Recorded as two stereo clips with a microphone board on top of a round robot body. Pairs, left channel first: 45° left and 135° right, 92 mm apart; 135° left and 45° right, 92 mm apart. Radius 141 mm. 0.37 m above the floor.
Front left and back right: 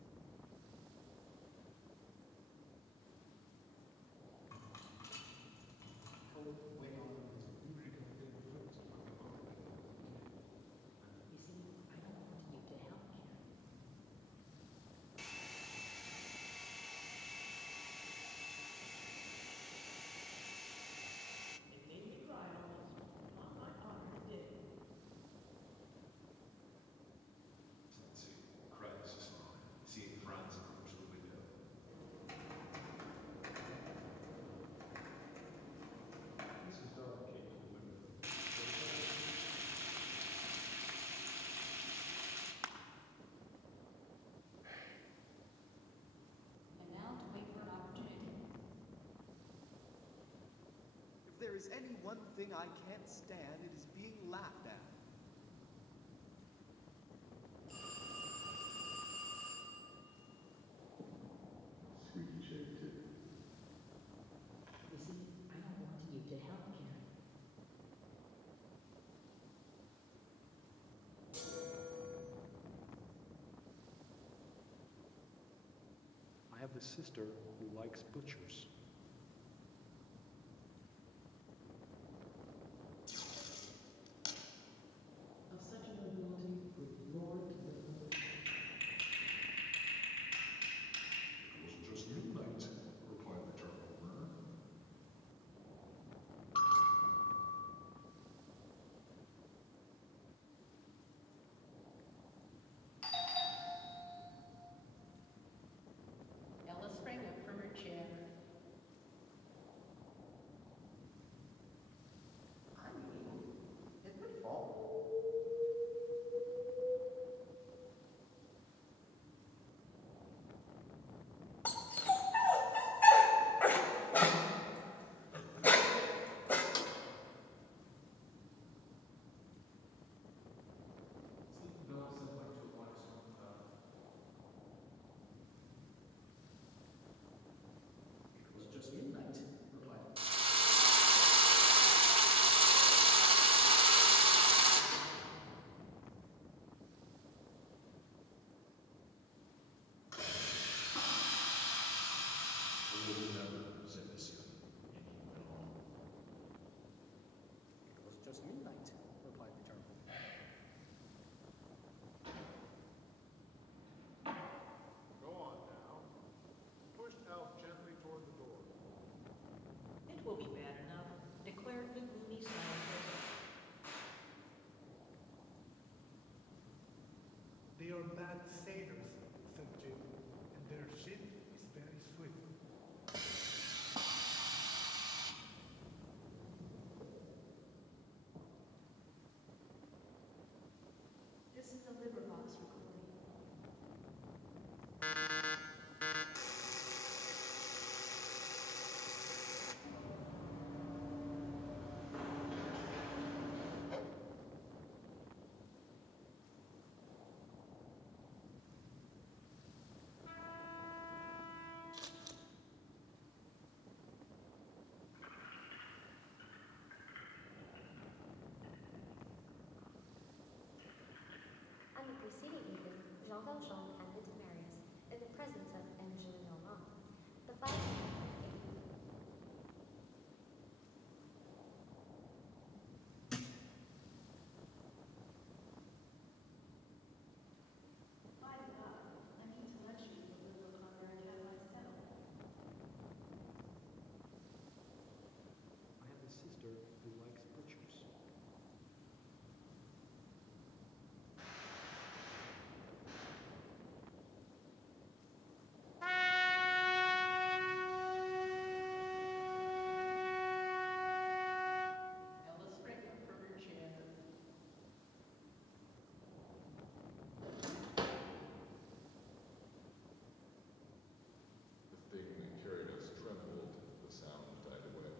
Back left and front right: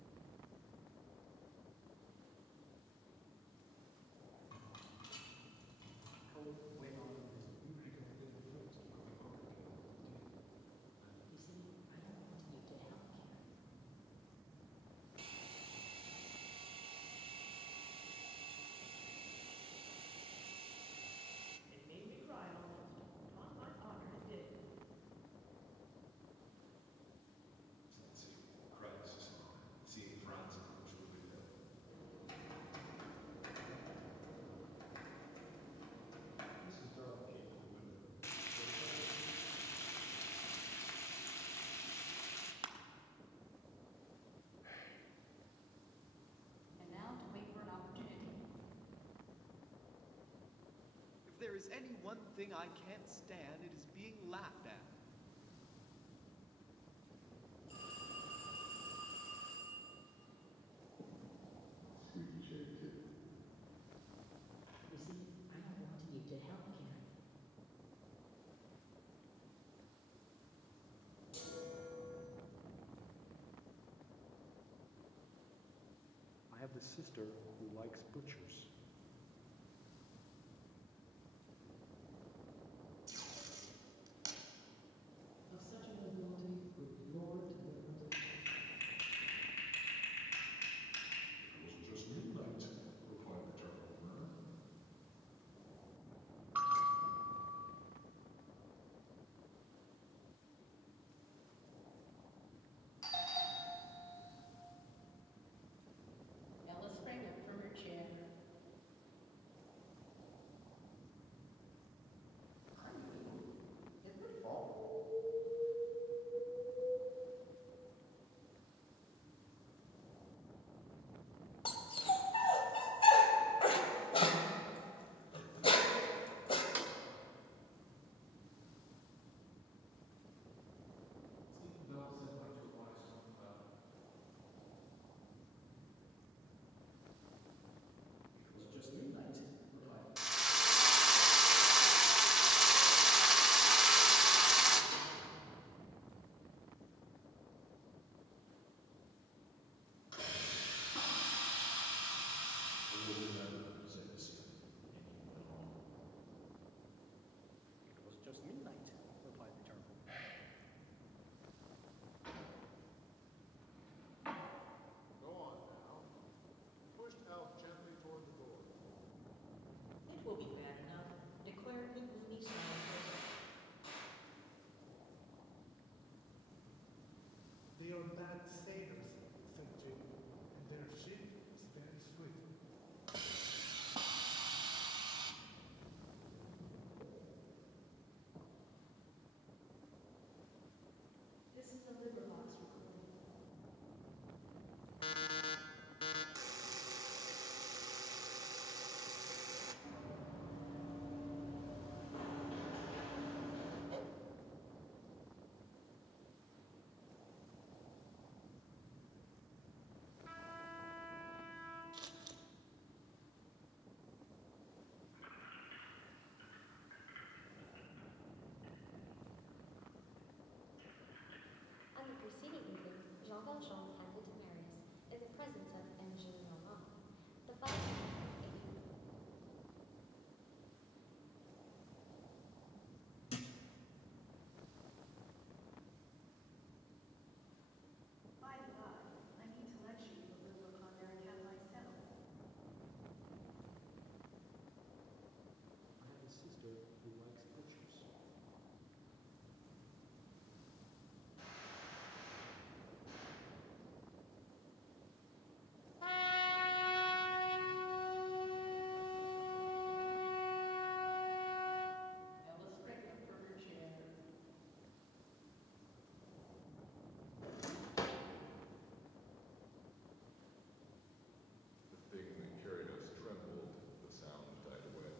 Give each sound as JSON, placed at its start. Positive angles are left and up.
{"t": 4.5, "sound": "a rattle", "azimuth_deg": 100, "distance_m": 2.0}
{"t": 6.3, "sound": "a man speaking", "azimuth_deg": 75, "distance_m": 4.0}
{"t": 7.6, "sound": "a man speaking", "azimuth_deg": 160, "distance_m": 4.0}
{"t": 11.3, "sound": "a man speaking", "azimuth_deg": 110, "distance_m": 2.0}
{"t": 15.2, "sound": "a hair dryer", "azimuth_deg": -40, "distance_m": 0.5}
{"t": 21.7, "sound": "a woman speaking", "azimuth_deg": -110, "distance_m": 3.0}
{"t": 27.9, "sound": "a man speaking", "azimuth_deg": 125, "distance_m": 5.0}
{"t": 31.9, "sound": "typing on a keyboard", "azimuth_deg": 170, "distance_m": 3.0}
{"t": 36.6, "sound": "a man speaking", "azimuth_deg": 110, "distance_m": 3.5}
{"t": 38.2, "sound": "frying", "azimuth_deg": 180, "distance_m": 1.3}
{"t": 42.6, "sound": "crushing", "azimuth_deg": -70, "distance_m": 0.6}
{"t": 44.6, "sound": "whispering", "azimuth_deg": 180, "distance_m": 1.1}
{"t": 46.8, "sound": "a woman speaking", "azimuth_deg": -150, "distance_m": 3.5}
{"t": 51.3, "sound": "a man speaking", "azimuth_deg": 30, "distance_m": 0.9}
{"t": 57.7, "sound": "a phone ringing", "azimuth_deg": 135, "distance_m": 6.0}
{"t": 61.0, "sound": "a squeak", "azimuth_deg": 160, "distance_m": 5.0}
{"t": 64.9, "sound": "a man speaking", "azimuth_deg": 165, "distance_m": 1.6}
{"t": 71.3, "sound": "a chime", "azimuth_deg": 155, "distance_m": 2.5}
{"t": 76.5, "sound": "a man speaking", "azimuth_deg": 120, "distance_m": 1.0}
{"t": 83.1, "sound": "tape being pulled", "azimuth_deg": 10, "distance_m": 1.4}
{"t": 85.5, "sound": "a woman speaking", "azimuth_deg": 120, "distance_m": 6.0}
{"t": 88.1, "sound": "a clap", "azimuth_deg": -165, "distance_m": 3.5}
{"t": 91.4, "sound": "a man speaking", "azimuth_deg": 135, "distance_m": 4.5}
{"t": 96.5, "sound": "a bell", "azimuth_deg": 30, "distance_m": 2.5}
{"t": 103.0, "sound": "a doorbell", "azimuth_deg": 110, "distance_m": 2.5}
{"t": 106.7, "sound": "a woman speaking", "azimuth_deg": 125, "distance_m": 2.5}
{"t": 112.8, "sound": "a man speaking", "azimuth_deg": 155, "distance_m": 4.0}
{"t": 114.7, "sound": "an alarm", "azimuth_deg": 110, "distance_m": 4.0}
{"t": 121.7, "sound": "a dog barking", "azimuth_deg": 115, "distance_m": 1.3}
{"t": 126.8, "sound": "a snare drum", "azimuth_deg": 20, "distance_m": 1.4}
{"t": 131.5, "sound": "a man speaking", "azimuth_deg": 135, "distance_m": 4.0}
{"t": 138.3, "sound": "a man speaking", "azimuth_deg": 130, "distance_m": 6.0}
{"t": 140.2, "sound": "a drill", "azimuth_deg": -130, "distance_m": 1.1}
{"t": 144.9, "sound": "a snare drum", "azimuth_deg": 120, "distance_m": 4.0}
{"t": 150.1, "sound": "a hiss", "azimuth_deg": 110, "distance_m": 6.5}
{"t": 152.9, "sound": "a man speaking", "azimuth_deg": 140, "distance_m": 5.5}
{"t": 157.9, "sound": "a man speaking", "azimuth_deg": 15, "distance_m": 1.1}
{"t": 160.1, "sound": "whispering", "azimuth_deg": 50, "distance_m": 2.5}
{"t": 162.2, "sound": "a drawer", "azimuth_deg": -150, "distance_m": 3.0}
{"t": 165.2, "sound": "a man speaking", "azimuth_deg": 160, "distance_m": 1.7}
{"t": 170.1, "sound": "a man speaking", "azimuth_deg": 120, "distance_m": 2.5}
{"t": 172.4, "sound": "a gunshot", "azimuth_deg": 115, "distance_m": 2.5}
{"t": 177.8, "sound": "a man speaking", "azimuth_deg": 150, "distance_m": 2.0}
{"t": 183.1, "sound": "a hiss", "azimuth_deg": -85, "distance_m": 0.6}
{"t": 185.4, "sound": "a splash", "azimuth_deg": -150, "distance_m": 1.5}
{"t": 191.5, "sound": "a woman speaking", "azimuth_deg": 135, "distance_m": 3.5}
{"t": 195.0, "sound": "an alarm clock", "azimuth_deg": 120, "distance_m": 0.6}
{"t": 196.3, "sound": "a buzzer", "azimuth_deg": -5, "distance_m": 0.8}
{"t": 199.8, "sound": "running footsteps", "azimuth_deg": 60, "distance_m": 2.0}
{"t": 203.9, "sound": "a whoosh", "azimuth_deg": -35, "distance_m": 1.0}
{"t": 210.2, "sound": "a trumpet", "azimuth_deg": 40, "distance_m": 3.5}
{"t": 211.9, "sound": "scissors", "azimuth_deg": -85, "distance_m": 0.8}
{"t": 215.1, "sound": "keys jangling", "azimuth_deg": 95, "distance_m": 3.5}
{"t": 221.9, "sound": "a woman speaking", "azimuth_deg": 105, "distance_m": 2.0}
{"t": 227.7, "sound": "an explosion", "azimuth_deg": -130, "distance_m": 1.9}
{"t": 233.3, "sound": "a thud", "azimuth_deg": 130, "distance_m": 0.5}
{"t": 238.4, "sound": "a woman speaking", "azimuth_deg": 60, "distance_m": 4.0}
{"t": 241.0, "sound": "a piano", "azimuth_deg": -165, "distance_m": 2.0}
{"t": 246.0, "sound": "a man speaking", "azimuth_deg": -30, "distance_m": 1.6}
{"t": 251.4, "sound": "a gunshot", "azimuth_deg": 150, "distance_m": 6.0}
{"t": 256.0, "sound": "a trumpet", "azimuth_deg": 140, "distance_m": 0.9}
{"t": 262.4, "sound": "a woman speaking", "azimuth_deg": 140, "distance_m": 5.5}
{"t": 267.4, "sound": "a drawer", "azimuth_deg": -175, "distance_m": 1.0}
{"t": 271.9, "sound": "a man speaking", "azimuth_deg": 80, "distance_m": 2.0}